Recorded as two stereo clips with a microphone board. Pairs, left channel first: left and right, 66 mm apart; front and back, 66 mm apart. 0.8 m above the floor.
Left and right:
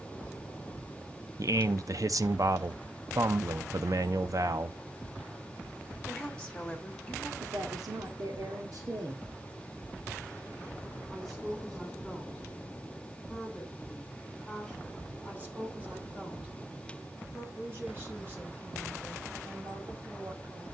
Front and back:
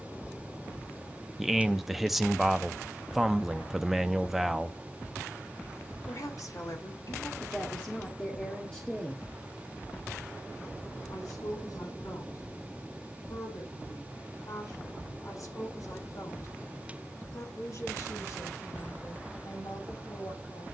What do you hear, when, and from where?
1.4 s a man speaking: 95° right, 0.7 m
6.1 s a woman speaking: 10° left, 1.9 m
7.4 s a woman speaking: 70° right, 1.8 m
11.1 s a woman speaking: straight ahead, 3 m
15.2 s a woman speaking: 30° right, 3.5 m
17.6 s a woman speaking: 35° right, 4.5 m